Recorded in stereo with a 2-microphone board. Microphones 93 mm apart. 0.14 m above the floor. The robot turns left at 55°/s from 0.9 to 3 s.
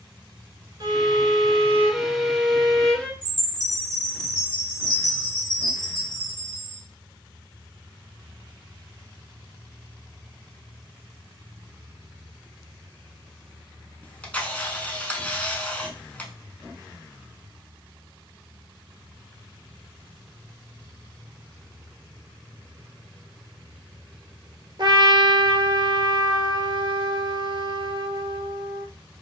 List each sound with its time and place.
0.8 s a violin: 85° right, 0.8 m; by 3.1 s 160° left, 0.8 m
3.2 s a chime: 5° left (ahead or behind), 1.3 m
14.0 s a camera shutter: 15° left (ahead or behind), 0.6 m
24.8 s a trumpet: 55° right (ahead or behind), 0.7 m